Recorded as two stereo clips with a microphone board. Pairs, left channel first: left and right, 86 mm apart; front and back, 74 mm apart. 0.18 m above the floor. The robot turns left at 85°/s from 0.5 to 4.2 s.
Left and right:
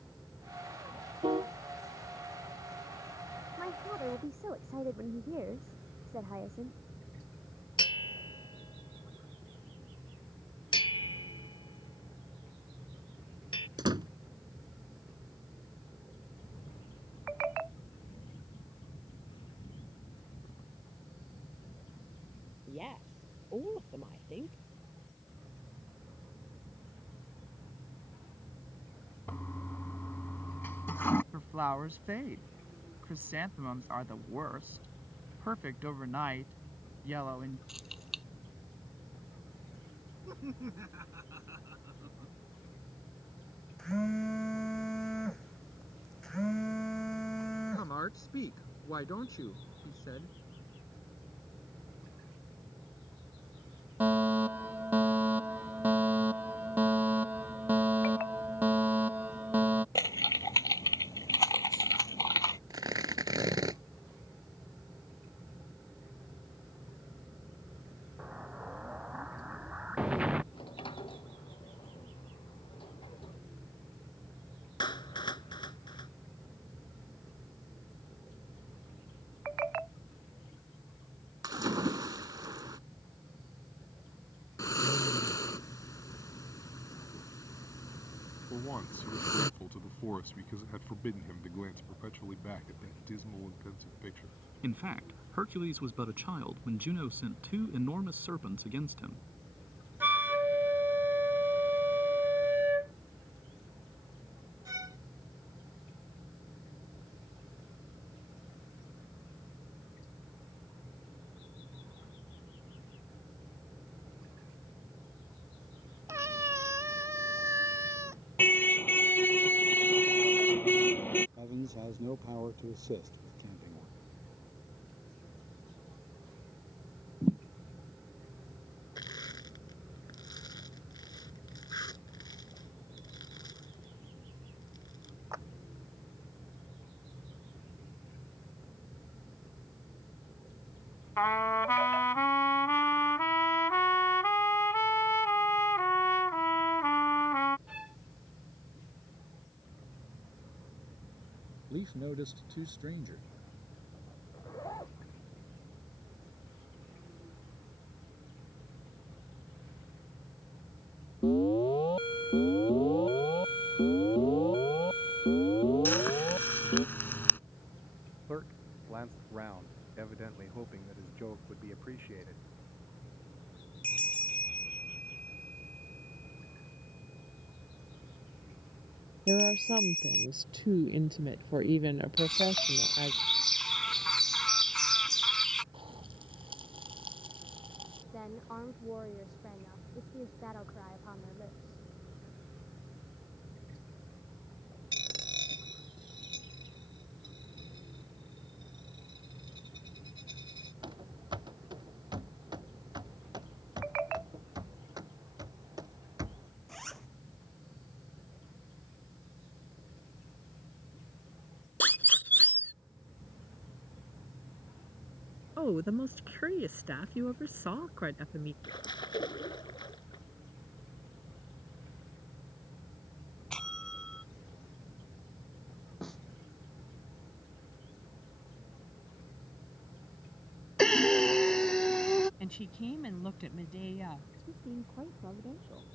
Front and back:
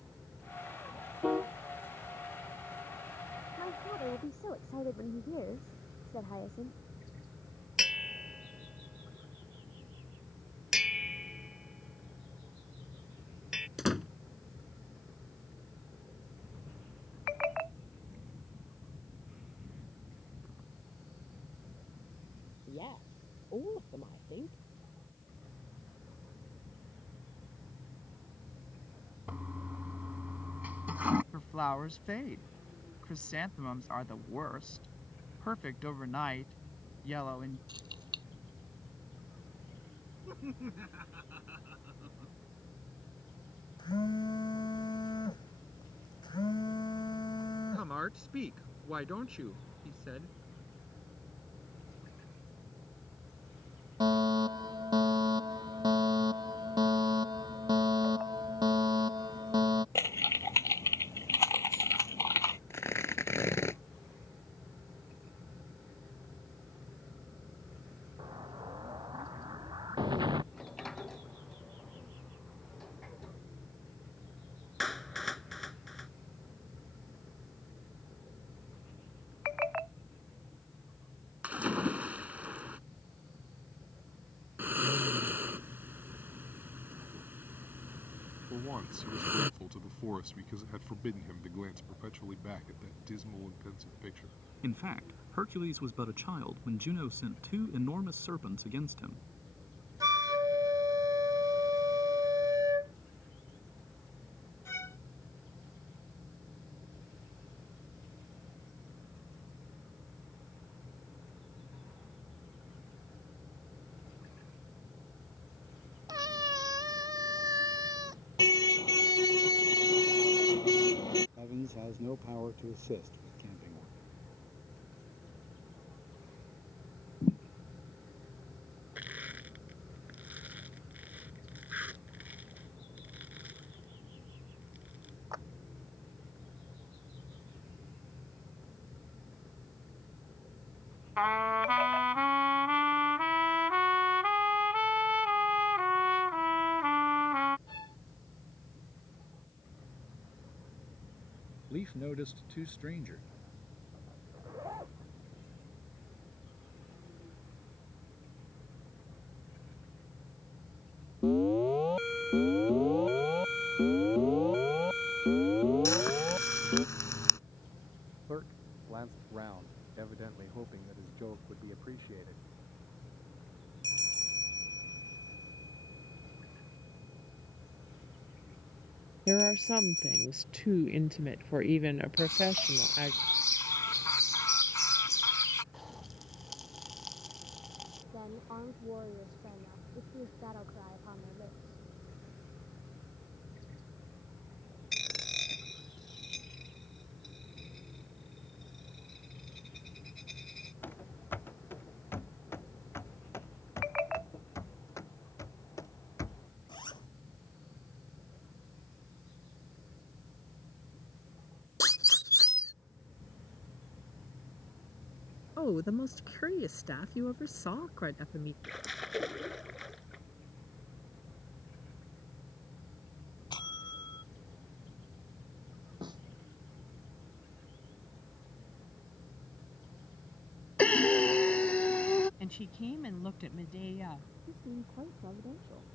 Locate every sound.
1.2 s a piano: 95° right; by 1.5 s 120° right
3.6 s a woman speaking: 20° left; by 6.8 s 35° right
7.8 s a bell: 95° left
13.8 s a door slam: 95° right
16.4 s a camera shutter: 100° left
22.7 s a woman speaking: straight ahead
29.3 s a toilet flushing: 135° left
31.3 s a woman speaking: 60° right
37.7 s keys jangling: 175° right
40.3 s laughter: 130° right
43.8 s a phone buzzing: 5° left
47.7 s a woman speaking: 105° left
54.0 s a fire alarm: 160° right
60.0 s typing on a keyboard: 45° left
62.7 s tearing paper: 50° right
68.2 s an explosion: 165° right
70.5 s a sliding door: 85° left
74.8 s a clap: 85° left
81.4 s a splash: 115° right
84.6 s snoring: 125° left
88.5 s a man speaking: 120° left
94.6 s a man speaking: 145° right
100.0 s a flute: 155° right
104.7 s a violin: 50° right
116.1 s a cat meowing: 145° right
118.4 s a car horn: 25° left
121.4 s a man speaking: 130° right
127.2 s a thud: 5° right
128.9 s crushing: 115° left
135.3 s a clap: 145° right
141.2 s a trumpet: 125° left
147.7 s a violin: 10° right
151.7 s a man speaking: 70° right
154.3 s a zipper: 140° left
161.2 s an alarm: 90° left
165.8 s frying: 30° left
168.3 s a man speaking: 155° right
173.8 s a bell: 165° left
179.3 s a woman speaking: 105° right
182.2 s a bird: 10° left
185.7 s a pop: 95° right
188.1 s a woman speaking: straight behind
194.9 s a dropped coin: 85° right
200.8 s running footsteps: 65° right; by 206.5 s 45° right
206.7 s a zipper: 5° left
211.8 s a siren: 25° left
215.6 s a woman speaking: 30° right
218.6 s a splash: 90° left
223.5 s a bell: 10° left
226.0 s a snare drum: 175° left
230.8 s breathing: 25° left
232.4 s a woman speaking: 35° left
234.5 s a woman speaking: 170° right